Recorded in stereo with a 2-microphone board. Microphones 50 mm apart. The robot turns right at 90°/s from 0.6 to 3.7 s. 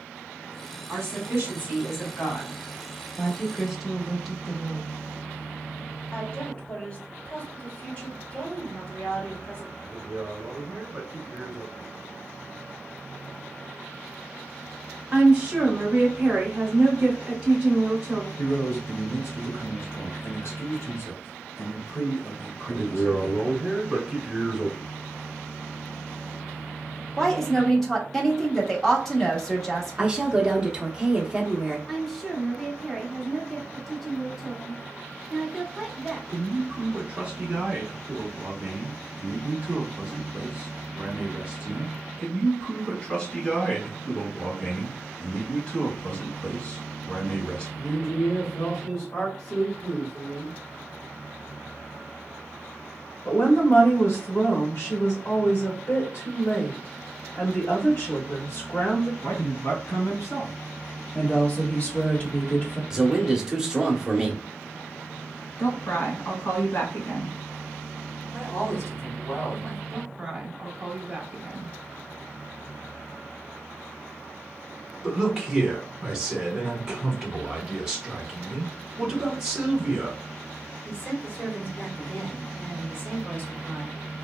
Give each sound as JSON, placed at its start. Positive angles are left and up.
{"t": 0.9, "sound": "a woman speaking", "azimuth_deg": -110, "distance_m": 2.0}
{"t": 3.2, "sound": "a woman speaking", "azimuth_deg": 145, "distance_m": 0.8}
{"t": 6.1, "sound": "a woman speaking", "side_deg": 30, "distance_m": 2.0}
{"t": 9.8, "sound": "a man speaking", "side_deg": -40, "distance_m": 0.9}
{"t": 15.1, "sound": "a woman speaking", "side_deg": -25, "distance_m": 1.0}
{"t": 18.4, "sound": "a man speaking", "side_deg": 55, "distance_m": 1.6}
{"t": 22.7, "sound": "a man speaking", "side_deg": -10, "distance_m": 1.0}
{"t": 27.2, "sound": "a woman speaking", "side_deg": 5, "distance_m": 0.8}
{"t": 30.0, "sound": "a woman speaking", "side_deg": -20, "distance_m": 0.7}
{"t": 31.9, "sound": "a woman speaking", "side_deg": 0, "distance_m": 0.7}
{"t": 36.3, "sound": "a man speaking", "side_deg": -25, "distance_m": 0.8}
{"t": 42.2, "sound": "a man speaking", "side_deg": 25, "distance_m": 1.9}
{"t": 47.8, "sound": "a man speaking", "side_deg": 30, "distance_m": 1.1}
{"t": 53.2, "sound": "a woman speaking", "side_deg": 50, "distance_m": 1.4}
{"t": 59.2, "sound": "a man speaking", "side_deg": 65, "distance_m": 2.0}
{"t": 61.1, "sound": "a woman speaking", "side_deg": 30, "distance_m": 1.8}
{"t": 62.9, "sound": "a man speaking", "side_deg": -10, "distance_m": 0.8}
{"t": 65.6, "sound": "a woman speaking", "side_deg": 60, "distance_m": 1.6}
{"t": 68.3, "sound": "a man speaking", "side_deg": 55, "distance_m": 1.9}
{"t": 69.9, "sound": "a woman speaking", "side_deg": -15, "distance_m": 1.0}
{"t": 75.0, "sound": "a man speaking", "side_deg": -15, "distance_m": 1.7}
{"t": 80.8, "sound": "a woman speaking", "side_deg": 40, "distance_m": 1.2}